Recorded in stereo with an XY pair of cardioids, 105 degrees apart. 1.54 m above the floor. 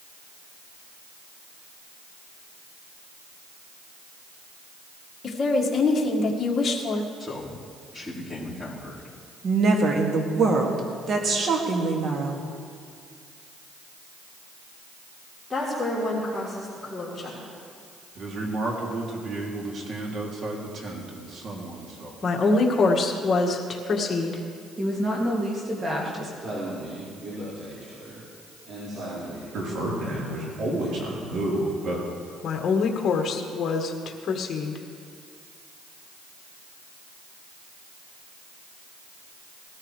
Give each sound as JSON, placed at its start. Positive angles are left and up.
{"t": 5.2, "sound": "a woman speaking", "azimuth_deg": 40, "distance_m": 1.8}
{"t": 7.2, "sound": "a man speaking", "azimuth_deg": 0, "distance_m": 4.5}
{"t": 9.4, "sound": "a woman speaking", "azimuth_deg": -50, "distance_m": 2.0}
{"t": 15.5, "sound": "a woman speaking", "azimuth_deg": 10, "distance_m": 3.5}
{"t": 18.1, "sound": "a man speaking", "azimuth_deg": -45, "distance_m": 3.0}
{"t": 22.2, "sound": "a woman speaking", "azimuth_deg": 40, "distance_m": 1.9}
{"t": 24.8, "sound": "a woman speaking", "azimuth_deg": -30, "distance_m": 2.5}
{"t": 26.4, "sound": "a man speaking", "azimuth_deg": -45, "distance_m": 5.0}
{"t": 29.5, "sound": "a man speaking", "azimuth_deg": -60, "distance_m": 4.0}
{"t": 32.4, "sound": "a woman speaking", "azimuth_deg": 55, "distance_m": 1.3}